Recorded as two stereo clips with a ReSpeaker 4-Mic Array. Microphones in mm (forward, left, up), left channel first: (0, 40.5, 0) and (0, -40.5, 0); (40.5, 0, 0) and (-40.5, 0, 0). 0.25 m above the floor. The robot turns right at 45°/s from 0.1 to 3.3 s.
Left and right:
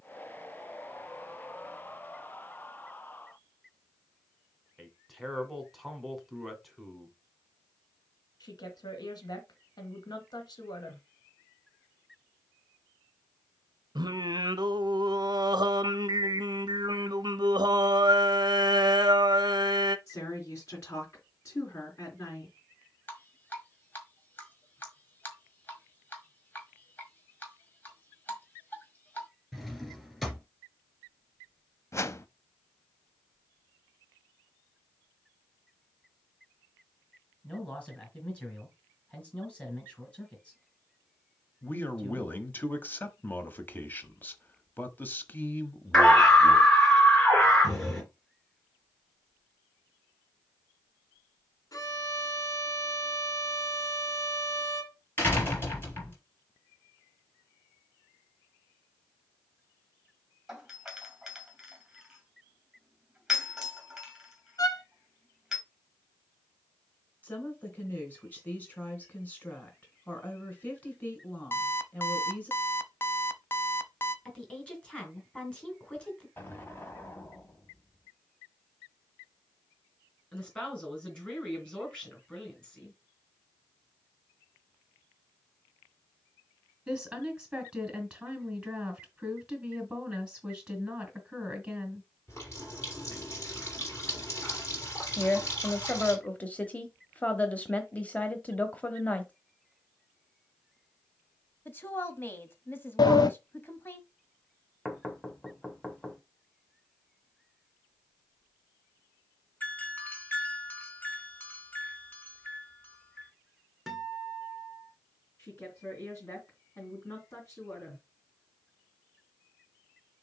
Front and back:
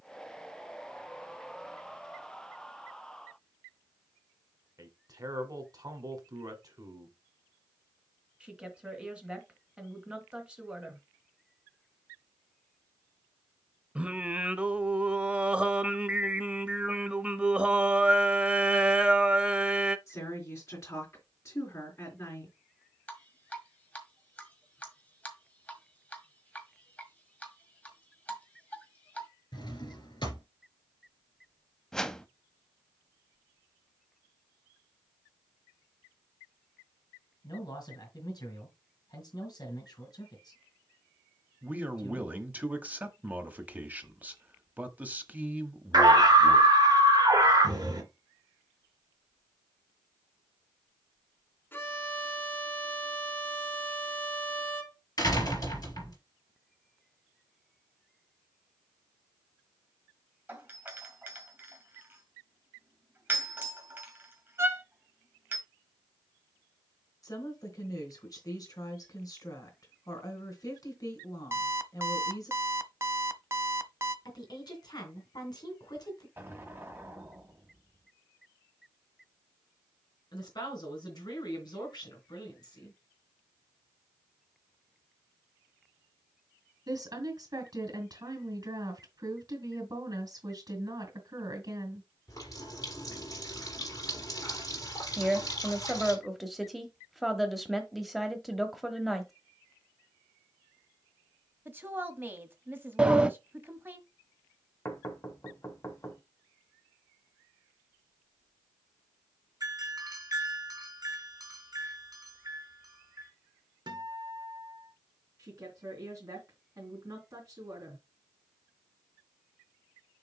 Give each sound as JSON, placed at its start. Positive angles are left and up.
{"t": 4.8, "sound": "a man speaking", "azimuth_deg": 180, "distance_m": 1.9}
{"t": 8.4, "sound": "a woman speaking", "azimuth_deg": 105, "distance_m": 2.0}
{"t": 13.9, "sound": "singing", "azimuth_deg": -110, "distance_m": 0.5}
{"t": 20.1, "sound": "a woman speaking", "azimuth_deg": 40, "distance_m": 3.0}
{"t": 23.1, "sound": "dripping", "azimuth_deg": 55, "distance_m": 1.6}
{"t": 29.5, "sound": "a drawer", "azimuth_deg": 5, "distance_m": 2.5}
{"t": 31.9, "sound": "a whoosh", "azimuth_deg": 80, "distance_m": 0.5}
{"t": 37.4, "sound": "a man speaking", "azimuth_deg": 20, "distance_m": 4.0}
{"t": 41.6, "sound": "a man speaking", "azimuth_deg": 130, "distance_m": 1.1}
{"t": 45.9, "sound": "a scream", "azimuth_deg": 175, "distance_m": 3.0}
{"t": 51.7, "sound": "a violin", "azimuth_deg": 60, "distance_m": 1.3}
{"t": 55.2, "sound": "a door slam", "azimuth_deg": 30, "distance_m": 4.0}
{"t": 60.5, "sound": "a doorbell", "azimuth_deg": -165, "distance_m": 2.0}
{"t": 64.6, "sound": "a violin", "azimuth_deg": 125, "distance_m": 0.9}
{"t": 67.2, "sound": "a woman speaking", "azimuth_deg": 25, "distance_m": 3.0}
{"t": 71.5, "sound": "an alarm clock", "azimuth_deg": 140, "distance_m": 0.7}
{"t": 74.2, "sound": "a woman speaking", "azimuth_deg": 15, "distance_m": 3.5}
{"t": 76.4, "sound": "an explosion", "azimuth_deg": 135, "distance_m": 1.8}
{"t": 80.3, "sound": "a woman speaking", "azimuth_deg": 15, "distance_m": 3.5}
{"t": 86.9, "sound": "a woman speaking", "azimuth_deg": -165, "distance_m": 3.0}
{"t": 92.3, "sound": "a running tap", "azimuth_deg": 40, "distance_m": 3.5}
{"t": 95.2, "sound": "a woman speaking", "azimuth_deg": 95, "distance_m": 0.9}
{"t": 101.7, "sound": "a woman speaking", "azimuth_deg": 135, "distance_m": 1.2}
{"t": 103.0, "sound": "a sliding door", "azimuth_deg": 105, "distance_m": 0.6}
{"t": 104.8, "sound": "knocking", "azimuth_deg": 20, "distance_m": 1.4}
{"t": 109.6, "sound": "a doorbell", "azimuth_deg": 155, "distance_m": 3.5}
{"t": 113.9, "sound": "a guitar", "azimuth_deg": -175, "distance_m": 1.7}
{"t": 115.4, "sound": "a woman speaking", "azimuth_deg": 140, "distance_m": 3.0}